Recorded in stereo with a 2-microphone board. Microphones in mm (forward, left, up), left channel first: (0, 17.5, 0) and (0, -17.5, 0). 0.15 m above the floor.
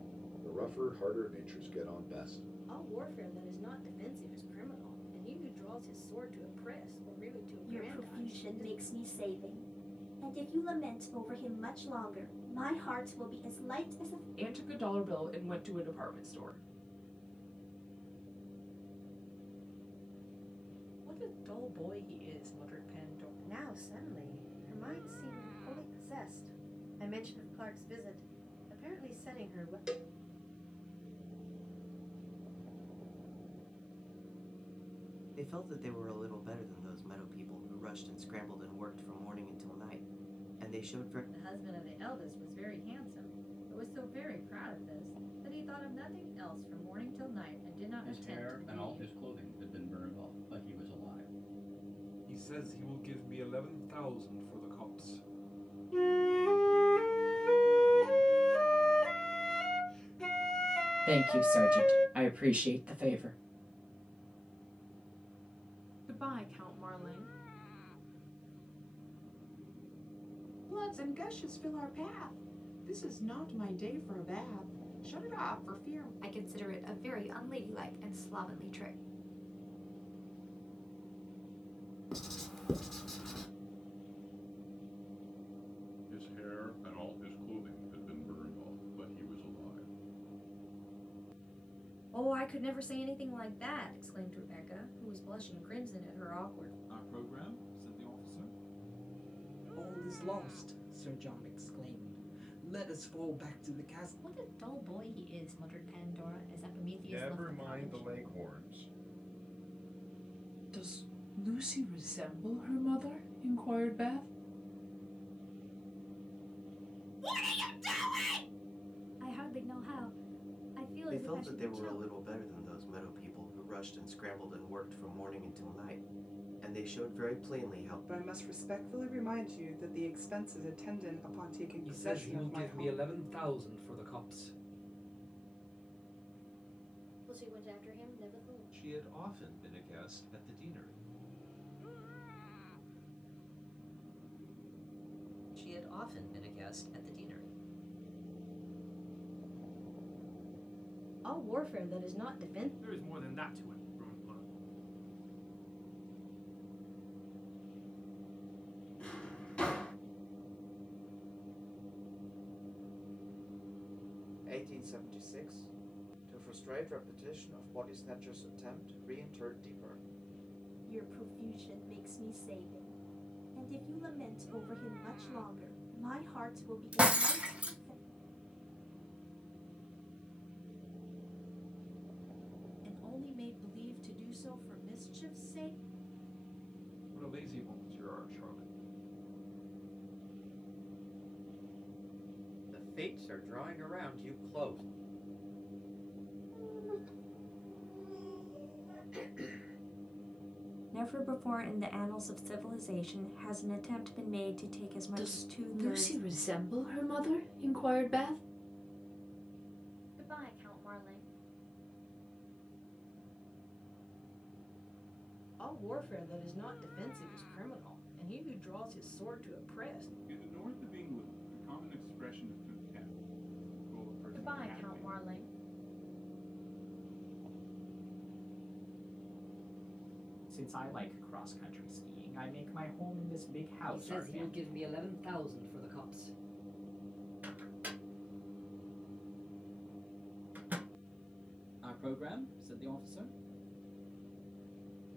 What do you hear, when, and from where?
0.4 s a man speaking: 25° right (ahead or behind), 2.5 m
2.7 s a woman speaking: 15° left (ahead or behind), 1.3 m
7.7 s a woman speaking: 25° left (ahead or behind), 2.5 m
14.4 s a woman speaking: 5° right (ahead or behind), 2 m
21.1 s a woman speaking: 20° left (ahead or behind), 1.8 m
23.4 s a woman speaking: 20° right (ahead or behind), 3 m
29.9 s a cowbell: 20° right (ahead or behind), 0.7 m
35.4 s a man speaking: 10° right (ahead or behind), 1.0 m
41.3 s a woman speaking: 10° right (ahead or behind), 2 m
48.0 s a man speaking: 15° right (ahead or behind), 2.5 m
52.3 s a man speaking: 25° left (ahead or behind), 1.4 m
55.9 s a flute: 15° left (ahead or behind), 0.6 m
61.1 s a woman speaking: 35° right (ahead or behind), 2.5 m
66.1 s a woman speaking: 15° right (ahead or behind), 1.2 m
70.7 s a woman speaking: 30° left (ahead or behind), 1.5 m
76.2 s a woman speaking: 10° left (ahead or behind), 1.4 m
82.1 s writing: 10° left (ahead or behind), 1.1 m
86.1 s a man speaking: 30° left (ahead or behind), 1.7 m
92.1 s a woman speaking: 35° left (ahead or behind), 1.3 m
96.9 s a man speaking: 35° left (ahead or behind), 1.9 m
99.8 s a man speaking: 5° left (ahead or behind), 2 m
104.2 s a woman speaking: 20° left (ahead or behind), 1.1 m
107.0 s a man speaking: 55° right (ahead or behind), 2 m
110.7 s a woman speaking: 15° right (ahead or behind), 2.5 m
117.2 s a shout: 5° left (ahead or behind), 1.5 m
119.2 s a woman speaking: 10° right (ahead or behind), 1.2 m
121.1 s a man speaking: 25° left (ahead or behind), 1.7 m
128.1 s a woman speaking: 25° right (ahead or behind), 2.5 m
131.8 s a man speaking: 10° left (ahead or behind), 2.5 m
137.3 s a woman speaking: 45° right (ahead or behind), 2 m
138.7 s a man speaking: 20° right (ahead or behind), 1.3 m
145.6 s a man speaking: 10° left (ahead or behind), 1.4 m
151.2 s a woman speaking: 25° right (ahead or behind), 1.2 m
152.8 s a man speaking: 10° left (ahead or behind), 1.5 m
159.0 s a drawer: 35° left (ahead or behind), 2 m
164.5 s a man speaking: 25° right (ahead or behind), 2.5 m
170.9 s a woman speaking: 10° right (ahead or behind), 1.5 m
176.9 s breaking glass: 35° right (ahead or behind), 2.5 m
182.8 s a woman speaking: 5° left (ahead or behind), 1.8 m
187.1 s a man speaking: 10° left (ahead or behind), 1.3 m
192.7 s a man speaking: 10° left (ahead or behind), 2 m
196.5 s laughter: 30° right (ahead or behind), 3 m
199.1 s throat clearing: 15° right (ahead or behind), 2.5 m
200.9 s a woman speaking: 5° left (ahead or behind), 1.1 m
205.2 s a woman speaking: centre (ahead or behind), 2.5 m
210.2 s a woman speaking: 50° right (ahead or behind), 1.9 m
215.6 s a woman speaking: 35° left (ahead or behind), 1.2 m
220.3 s a man speaking: 30° right (ahead or behind), 3 m
224.3 s a woman speaking: 25° right (ahead or behind), 3 m
230.5 s a man speaking: 15° left (ahead or behind), 1.1 m
233.9 s a man speaking: 30° right (ahead or behind), 3 m
237.4 s a microwave: 55° right (ahead or behind), 1.6 m
241.8 s a man speaking: 15° right (ahead or behind), 2.5 m